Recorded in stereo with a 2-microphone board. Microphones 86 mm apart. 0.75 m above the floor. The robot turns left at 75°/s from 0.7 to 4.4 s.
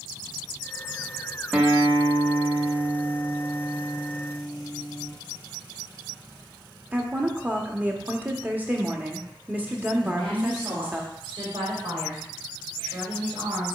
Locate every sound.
1.5 s a guitar: 15° right, 1.0 m; by 5.1 s 130° left, 1.0 m
6.9 s a woman speaking: 20° right (ahead or behind), 1.2 m
10.0 s a woman speaking: 60° right (ahead or behind), 3.5 m